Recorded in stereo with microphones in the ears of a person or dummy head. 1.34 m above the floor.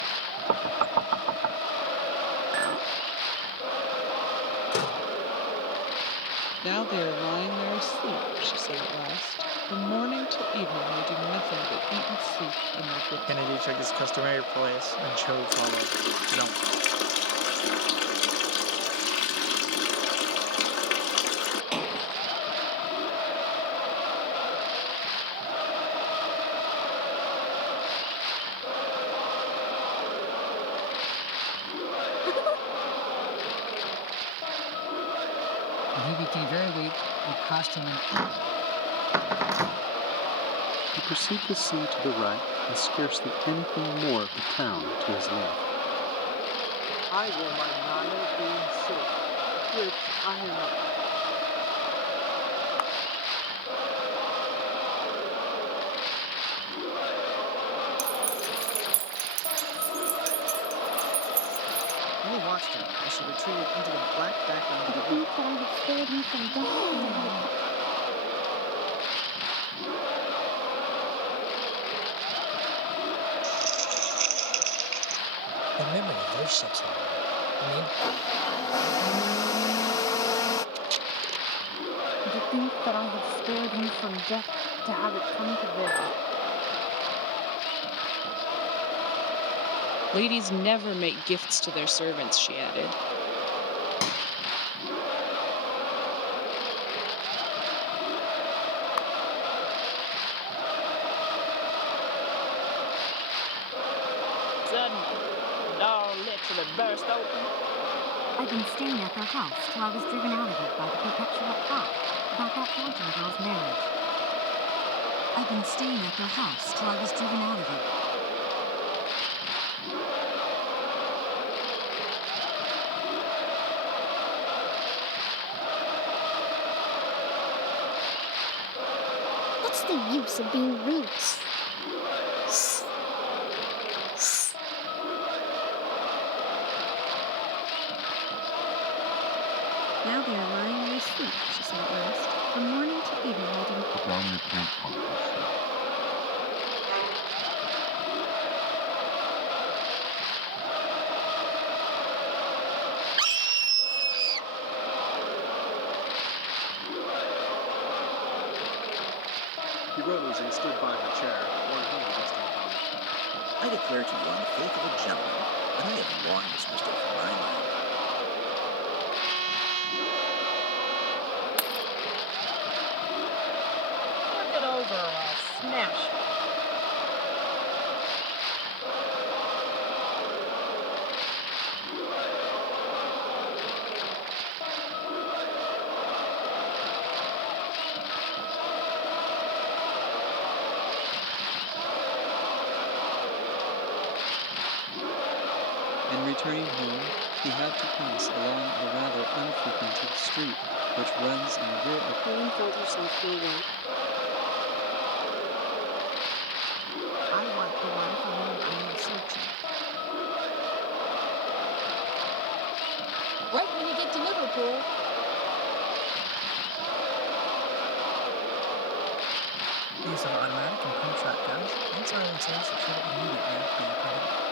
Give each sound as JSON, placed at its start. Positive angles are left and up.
{"t": 0.5, "sound": "knocking", "side_deg": -65}
{"t": 2.5, "sound": "a clink", "side_deg": -55}
{"t": 4.7, "sound": "a door slam", "side_deg": 65}
{"t": 6.6, "sound": "a woman speaking", "side_deg": 35}
{"t": 13.3, "sound": "a man speaking", "side_deg": -60}
{"t": 15.5, "sound": "a running tap", "side_deg": 80}
{"t": 21.7, "sound": "breaking glass", "side_deg": -5}
{"t": 32.2, "sound": "a giggle", "side_deg": 25}
{"t": 36.0, "sound": "a man speaking", "side_deg": 85}
{"t": 38.1, "sound": "a cupboard door", "side_deg": -15}
{"t": 41.0, "sound": "a man speaking", "side_deg": 30}
{"t": 47.1, "sound": "a woman speaking", "side_deg": 25}
{"t": 52.8, "sound": "a camera shutter", "side_deg": 55}
{"t": 58.0, "sound": "keys jangling", "side_deg": -45}
{"t": 62.2, "sound": "a man speaking", "side_deg": -55}
{"t": 64.9, "sound": "a woman speaking", "side_deg": -35}
{"t": 66.5, "sound": "a gasp", "side_deg": 25}
{"t": 73.4, "sound": "crumpling", "side_deg": -40}
{"t": 75.8, "sound": "a man speaking", "side_deg": -65}
{"t": 78.0, "sound": "a blender", "side_deg": 20}
{"t": 80.8, "sound": "tape being pulled", "side_deg": -35}
{"t": 82.2, "sound": "a woman speaking", "side_deg": 25}
{"t": 85.9, "sound": "a clink", "side_deg": 10}
{"t": 90.1, "sound": "a woman speaking", "side_deg": 45}
{"t": 94.0, "sound": "a microwave", "side_deg": 65}
{"t": 99.0, "sound": "a camera shutter", "side_deg": 65}
{"t": 104.7, "sound": "a woman speaking", "side_deg": 40}
{"t": 108.4, "sound": "a woman speaking", "side_deg": -10}
{"t": 115.4, "sound": "a woman speaking", "side_deg": -85}
{"t": 129.6, "sound": "a woman speaking", "side_deg": 25}
{"t": 131.2, "sound": "a whoosh", "side_deg": 80}
{"t": 140.0, "sound": "a woman speaking", "side_deg": -45}
{"t": 143.9, "sound": "a man speaking", "side_deg": 25}
{"t": 146.8, "sound": "a violin", "side_deg": -60}
{"t": 153.2, "sound": "a scream", "side_deg": -25}
{"t": 160.0, "sound": "a man speaking", "side_deg": 70}
{"t": 163.6, "sound": "a man speaking", "side_deg": -75}
{"t": 169.1, "sound": "a trumpet", "side_deg": -40}
{"t": 171.6, "sound": "keys jangling", "side_deg": -10}
{"t": 174.3, "sound": "a woman speaking", "side_deg": -5}
{"t": 196.1, "sound": "a man speaking", "side_deg": -60}
{"t": 202.2, "sound": "a woman speaking", "side_deg": 65}
{"t": 207.3, "sound": "a woman speaking", "side_deg": -45}
{"t": 213.5, "sound": "a woman speaking", "side_deg": -25}
{"t": 220.0, "sound": "a man speaking", "side_deg": -65}